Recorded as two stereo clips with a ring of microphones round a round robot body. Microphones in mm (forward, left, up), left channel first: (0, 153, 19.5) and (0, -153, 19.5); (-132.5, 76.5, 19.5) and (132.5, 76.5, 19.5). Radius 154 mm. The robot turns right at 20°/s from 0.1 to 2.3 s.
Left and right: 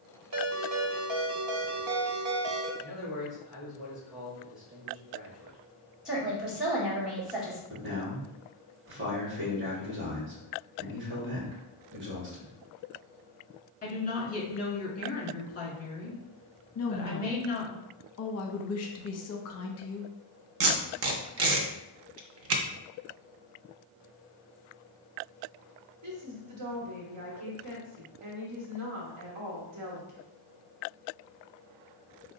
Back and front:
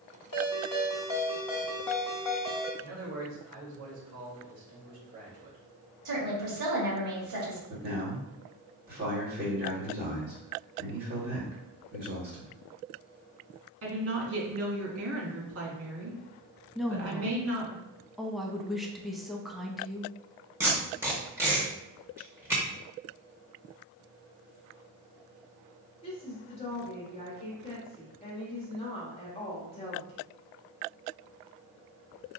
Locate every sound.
0.3 s a ringtone: 135° right, 1.1 m; by 2.7 s 95° right, 1.1 m
2.8 s a man speaking: 5° right, 1.8 m
6.0 s a woman speaking: straight ahead, 2 m
7.7 s a man speaking: 45° right, 1.4 m
13.8 s a woman speaking: 25° left, 1.5 m
16.8 s a woman speaking: 90° left, 0.8 m
20.6 s tape being pulled: 80° right, 0.5 m
26.0 s a woman speaking: 110° right, 1.2 m